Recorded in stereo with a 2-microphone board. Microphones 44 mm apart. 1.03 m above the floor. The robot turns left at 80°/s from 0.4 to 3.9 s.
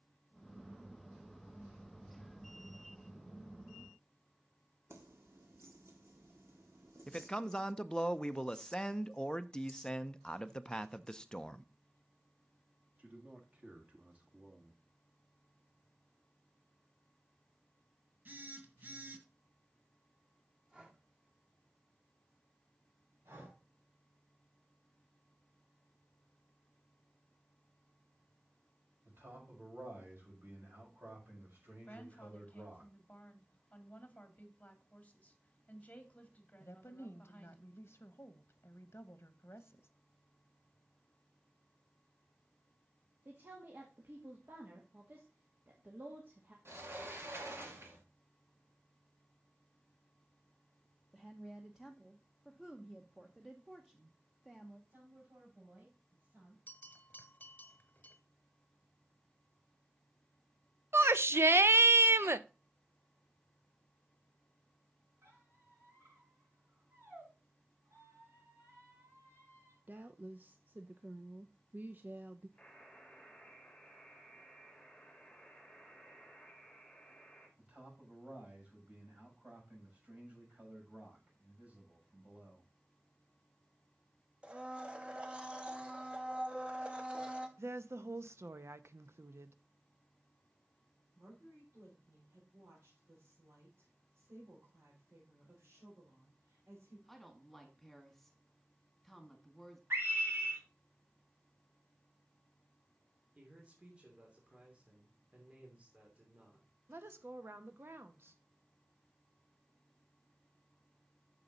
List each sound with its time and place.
4.9 s keys jangling: 80° right, 1.6 m
7.1 s a man speaking: 20° left (ahead or behind), 0.6 m
13.0 s a man speaking: 30° right (ahead or behind), 2 m
18.2 s a phone buzzing: 45° right (ahead or behind), 1.7 m
20.7 s breathing: 25° right (ahead or behind), 2 m
23.2 s breathing: 60° right (ahead or behind), 5 m
29.1 s a man speaking: 55° right (ahead or behind), 5.5 m
31.9 s a woman speaking: 35° left (ahead or behind), 1.9 m
36.6 s a woman speaking: 65° left (ahead or behind), 0.9 m
43.2 s a woman speaking: 55° right (ahead or behind), 1.9 m
46.6 s a sliding door: 70° right (ahead or behind), 1.9 m
51.1 s a woman speaking: 10° right (ahead or behind), 1.0 m
54.9 s a woman speaking: 30° right (ahead or behind), 6 m
56.7 s a bell: 40° left (ahead or behind), 1.1 m
60.9 s a shout: 70° right (ahead or behind), 0.5 m
65.2 s a squeak: 80° right, 6 m
69.9 s a woman speaking: 45° right (ahead or behind), 0.6 m
72.6 s a buzzer: 20° left (ahead or behind), 2.5 m
77.6 s a man speaking: 30° right (ahead or behind), 7 m
84.4 s a blender: 25° right (ahead or behind), 1.1 m
87.6 s a woman speaking: 80° right, 0.7 m
91.2 s a woman speaking: 75° right (ahead or behind), 4.5 m
97.1 s a woman speaking: 5° left (ahead or behind), 2.0 m
99.9 s a scream: 65° right (ahead or behind), 3 m
103.3 s a man speaking: 30° right (ahead or behind), 3 m
106.9 s a woman speaking: 60° right (ahead or behind), 1.1 m